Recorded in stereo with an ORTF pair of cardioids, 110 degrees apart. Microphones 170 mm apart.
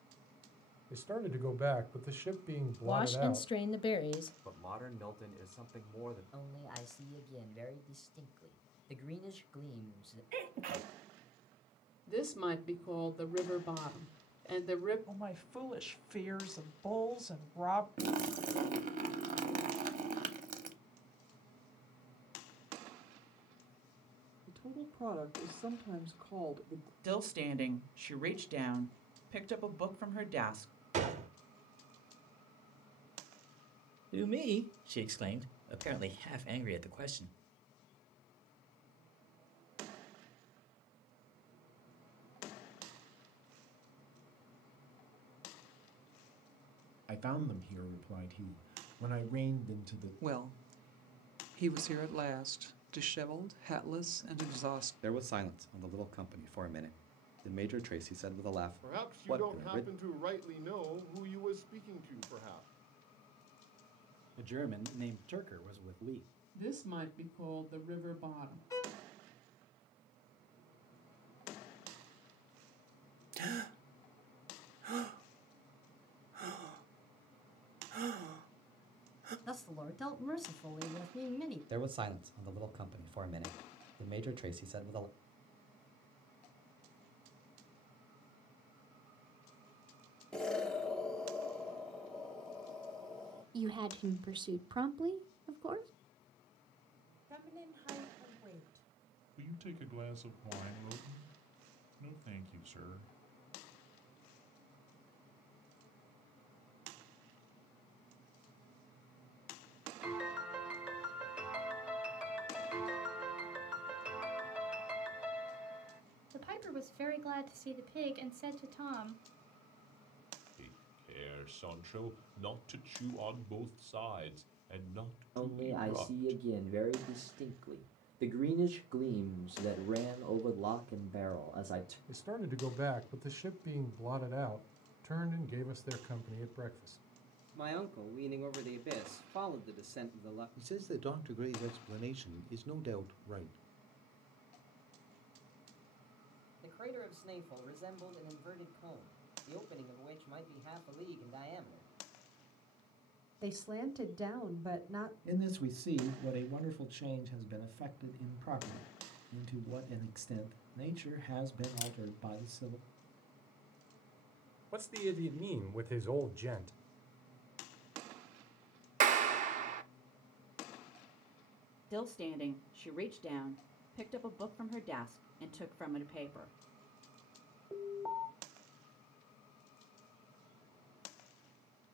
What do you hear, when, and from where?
0.9 s a man speaking: 15° right, 0.8 m
2.9 s a woman speaking: 30° left, 0.5 m
4.5 s a man speaking: straight ahead, 0.6 m
6.3 s a man speaking: straight ahead, 0.9 m
10.3 s a sneeze: 55° right, 0.5 m
12.1 s a woman speaking: straight ahead, 0.7 m
15.1 s a woman speaking: 5° right, 0.9 m
18.0 s a splash: 55° right, 0.8 m
24.5 s a woman speaking: 30° right, 0.6 m
27.0 s a woman speaking: 60° right, 0.8 m
30.9 s a gunshot: 45° right, 0.7 m
34.1 s a man speaking: 55° right, 0.7 m
47.1 s a man speaking: 60° right, 0.9 m
50.2 s a woman speaking: 55° right, 0.5 m
55.0 s a man speaking: 70° right, 0.6 m
58.8 s a man speaking: 60° right, 0.7 m
64.4 s a man speaking: 45° right, 0.6 m
66.5 s a woman speaking: 55° right, 0.9 m
68.7 s a violin: 15° left, 0.6 m
73.3 s a gasp: 65° right, 0.7 m
79.5 s a man speaking: straight ahead, 1.0 m
81.7 s a man speaking: 30° right, 0.8 m
90.3 s an explosion: 5° left, 0.6 m
93.5 s a woman speaking: 25° right, 0.6 m
97.3 s a woman speaking: 15° right, 0.8 m
99.4 s a man speaking: 40° right, 0.8 m
110.0 s a piano: 5° right, 0.8 m
116.3 s a woman speaking: 70° right, 1.0 m
120.6 s a man speaking: 40° right, 0.8 m
125.3 s a man speaking: 70° right, 0.6 m
132.1 s a man speaking: 20° right, 0.9 m
137.6 s a man speaking: 60° right, 0.6 m
140.6 s a man speaking: 40° right, 0.6 m
146.6 s a man speaking: 35° right, 0.8 m
153.4 s a woman speaking: 20° right, 0.9 m
155.2 s a man speaking: 65° right, 1.0 m
161.8 s a camera shutter: 50° left, 0.5 m
164.7 s a man speaking: 15° right, 0.7 m
169.0 s a clap: 50° right, 0.6 m
171.9 s a woman speaking: 5° left, 0.5 m
177.7 s an alarm: 10° right, 0.8 m